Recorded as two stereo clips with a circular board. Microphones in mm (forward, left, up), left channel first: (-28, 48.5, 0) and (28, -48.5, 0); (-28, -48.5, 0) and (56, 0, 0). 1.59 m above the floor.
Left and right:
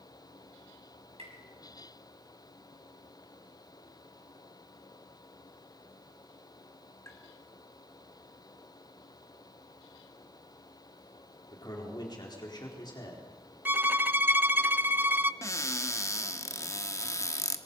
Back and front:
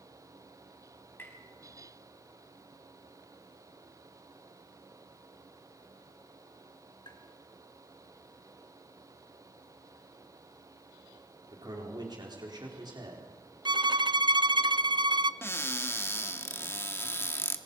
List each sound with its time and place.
1.2 s tapping: 80° right, 6 m
7.0 s tapping: straight behind, 3 m
11.5 s a man speaking: 70° left, 4.5 m
13.7 s a violin: 10° left, 0.7 m
15.4 s a cupboard door: 165° left, 1.3 m